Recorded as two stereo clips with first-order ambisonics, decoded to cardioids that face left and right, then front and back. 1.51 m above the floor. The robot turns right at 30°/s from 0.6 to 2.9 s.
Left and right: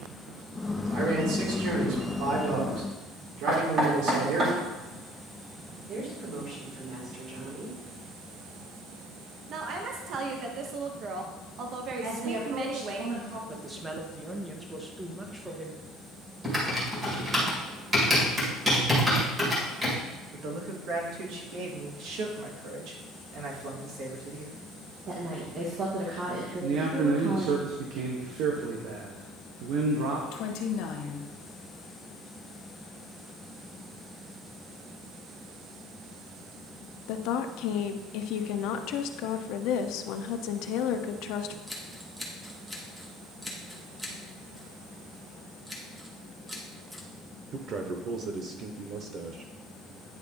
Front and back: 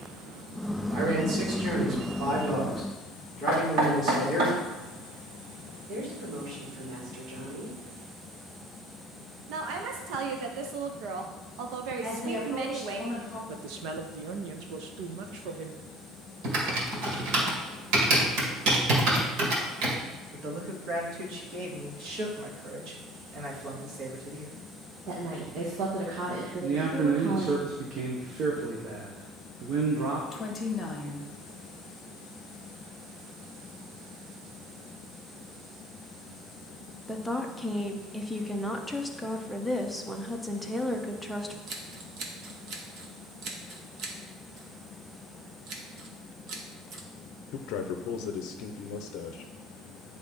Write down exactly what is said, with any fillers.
I ran six journeys with five dogs, driving them in some air. There's promotion for Master Johnny. Now, I must tell you that this little girl, although very As sweet in many ways, but the smell of the onions was too much for him. With the look of gratitude she gave me, it shook my courage, and I flung the saber to the ear. That night, they slept at a cottage. In the afternoon, the service became fearfully bad. The wind dropped. Twenty-nine. The thought came, if you cannot trust God for this, when Hudson Taylor could trust. Hoopdriver pulls at his skimpy mustache.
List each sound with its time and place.
0.9 s a man speaking: 160° right, 2.5 m; by 4.5 s 100° right, 2.5 m
3.5 s knocking: 155° right, 2 m
5.9 s a woman speaking: 145° right, 2.5 m
9.5 s a woman speaking: 145° right, 0.6 m
12.0 s a woman speaking: 85° right, 3.5 m
13.5 s a woman speaking: 165° right, 0.9 m
16.4 s typing on a keyboard: 170° right, 2.0 m
20.3 s a man speaking: 130° right, 1.5 m
25.1 s a woman speaking: 145° right, 1.3 m
26.6 s a man speaking: 125° right, 0.8 m
30.3 s a woman speaking: 70° left, 1.1 m
37.1 s a woman speaking: 90° left, 0.6 m
41.7 s scissors: 175° right, 1.1 m
47.5 s a man speaking: 35° right, 0.6 m